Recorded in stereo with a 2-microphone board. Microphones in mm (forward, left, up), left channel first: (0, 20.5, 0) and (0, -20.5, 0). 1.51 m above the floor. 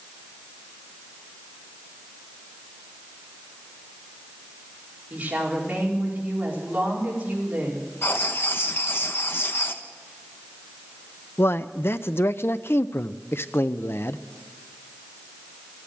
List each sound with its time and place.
5.1 s a woman speaking: 35° right (ahead or behind), 4 m
8.0 s writing: 60° left (ahead or behind), 0.9 m
11.4 s a man speaking: 70° left (ahead or behind), 0.5 m